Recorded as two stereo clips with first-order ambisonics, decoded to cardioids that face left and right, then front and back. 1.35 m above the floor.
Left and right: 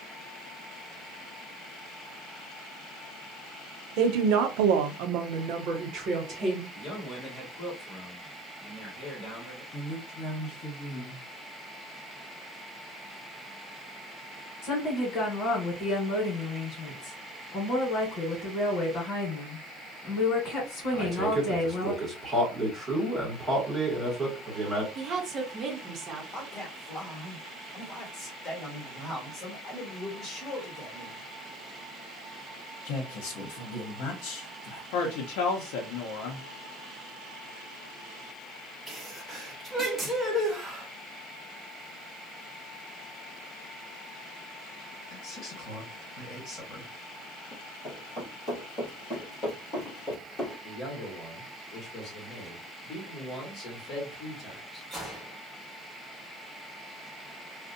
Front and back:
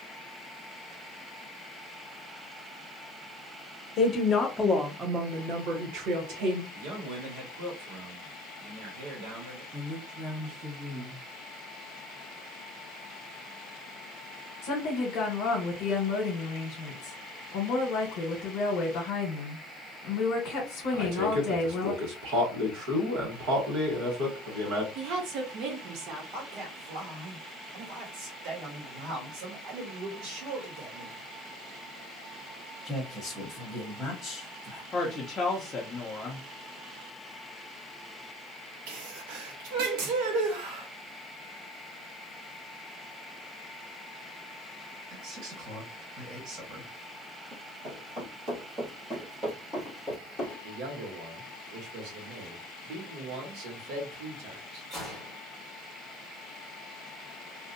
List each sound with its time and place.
4.0 s a woman speaking: 55° right, 0.7 m; by 6.6 s 155° right, 1.1 m
6.7 s a man speaking: 160° left, 1.4 m
9.7 s a woman speaking: 140° left, 1.6 m
14.6 s a woman speaking: 30° left, 0.9 m
20.9 s a man speaking: 165° right, 1.4 m
24.9 s a woman speaking: 150° right, 0.8 m
26.3 s a man speaking: 155° left, 1.4 m
32.9 s a man speaking: 90° left, 0.8 m
34.9 s a woman speaking: 80° left, 0.5 m
38.9 s a sneeze: 175° right, 0.9 m
45.1 s a man speaking: 140° left, 1.6 m
47.5 s running footsteps: 145° left, 2.0 m; by 50.5 s 60° left, 1.3 m
50.6 s a man speaking: 150° left, 1.2 m
54.9 s a gunshot: 175° left, 1.0 m